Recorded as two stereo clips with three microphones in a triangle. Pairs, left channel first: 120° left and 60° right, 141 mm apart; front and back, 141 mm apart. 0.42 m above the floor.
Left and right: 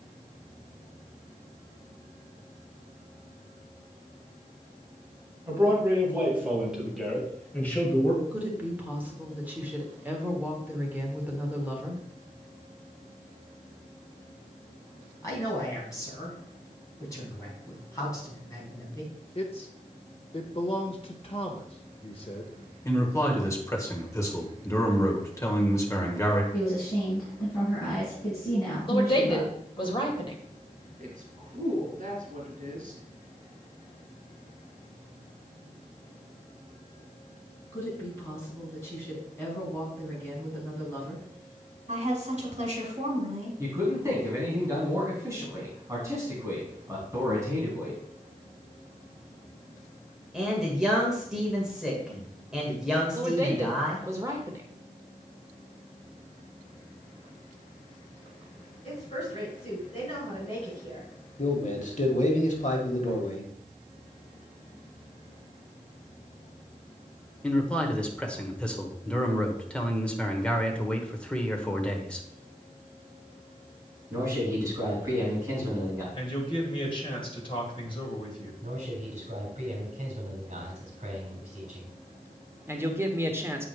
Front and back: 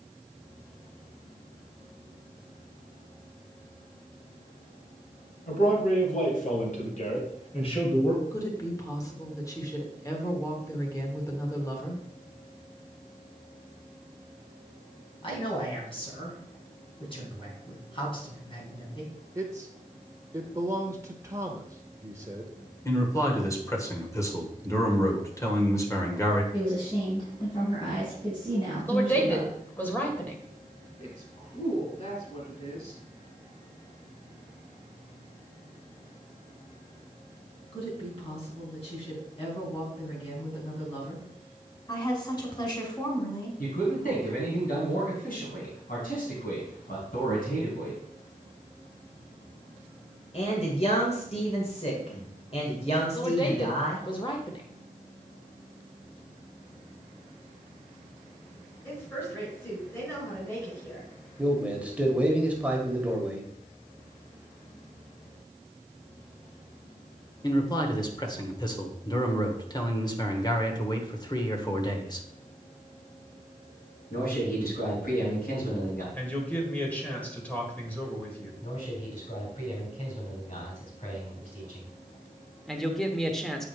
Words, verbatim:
A broad ray of light fell into the garret, and showed the work. Could it be possible that she should ever walk there again with another lover? I know I am, sir, returned Wang with obstinate magnanimity. It's, it belongs to Thomas, he said. In reply to this pressing epistle, Durham wrote, telling Miss Berengaria he was ashamed, and from her eyes he could see now. Lord David was ripening. It's cruel, that's what it is. Could it be possible that she should ever walk there again with another lover? I had such a pleasure formerly. You couldn't think of anything done more efficiently, artistically, authoritatively. And did young Stephen sicken? And did young Lord Stephen David die? Was ripening. It's first-rate soup. They know how to make it here. The old man stood waving his pipe in the doorway. In reply to this pressing epistle, Durham wrote, telling Miss Berengaria to wait for three or four days. Nor should he describe Priya and the kinsman of the gods. And you'll give me a chance to talk things over with you. Nor should he describe Priya and the kinsman of the gods as praying and beseeching. And you'll give me a chance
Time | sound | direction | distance
5.5 | a man speaking | 10° left | 3 m
8.3 | a woman speaking | 5° right | 1.3 m
15.2 | a man speaking | 55° left | 3 m
19.4 | a man speaking | 125° left | 0.9 m
22.9 | a man speaking | 60° left | 1.5 m
26.5 | a woman speaking | 55° left | 3.5 m
28.9 | a woman speaking | 75° left | 1.8 m
31.0 | a woman speaking | 35° right | 3 m
37.7 | a woman speaking | 50° left | 4.5 m
41.9 | a woman speaking | 50° right | 2 m
43.6 | a man speaking | 10° left | 3 m
50.3 | a man speaking | 25° left | 1.8 m
53.1 | a woman speaking | 15° right | 0.8 m
58.8 | a woman speaking | 75° left | 5 m
61.4 | a man speaking | 100° left | 1.6 m
67.4 | a man speaking | 40° left | 1.1 m
74.1 | a man speaking | 10° left | 3.5 m
76.1 | a man speaking | 80° left | 1.7 m
78.6 | a man speaking | 30° right | 3.5 m
82.7 | a man speaking | 80° right | 0.9 m